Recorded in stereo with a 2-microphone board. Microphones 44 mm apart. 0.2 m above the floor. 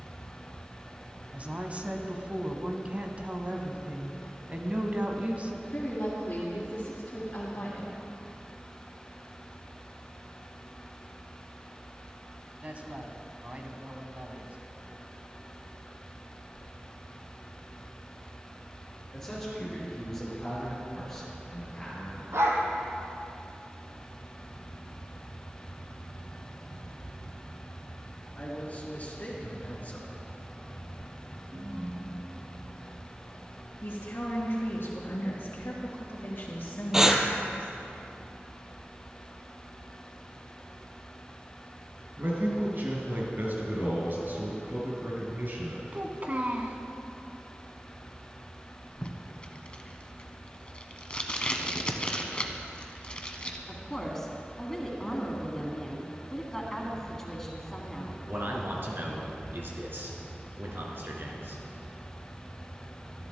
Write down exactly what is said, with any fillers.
As I said before, one can't tell everything, and no doubt you... Very likely, if the sixteenth I might have. That's right. I don't know what that is. In such period, he was a powdered person and a pattern. I was mistaken about something. These towering trees were under as careful cultivation as so many trees. I think what Jeff liked best of it all was the sort of public recognition. Of course, a really honorable young man would have got out of the situation somehow. What I want to know is this, went on Mister Jennings.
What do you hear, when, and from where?
1.3 s a woman speaking: 35° right (ahead or behind), 1.1 m
5.6 s a woman speaking: 40° left (ahead or behind), 2.5 m
12.6 s a man speaking: 35° right (ahead or behind), 1.2 m
19.1 s a man speaking: 10° left (ahead or behind), 4.5 m
22.3 s a dog barking: 80° right, 2 m
28.4 s a man speaking: 35° left (ahead or behind), 2.5 m
31.5 s a ringtone: 75° right (ahead or behind), 4 m
33.8 s a woman speaking: 60° left (ahead or behind), 3 m
36.9 s breathing: 10° right (ahead or behind), 1.0 m
42.2 s a man speaking: 50° right (ahead or behind), 3 m
45.9 s a child speaking: 40° right (ahead or behind), 1.3 m
49.0 s tape being pulled: 25° left (ahead or behind), 1.0 m
53.7 s a woman speaking: 10° left (ahead or behind), 2 m
58.3 s a man speaking: 55° right (ahead or behind), 2.5 m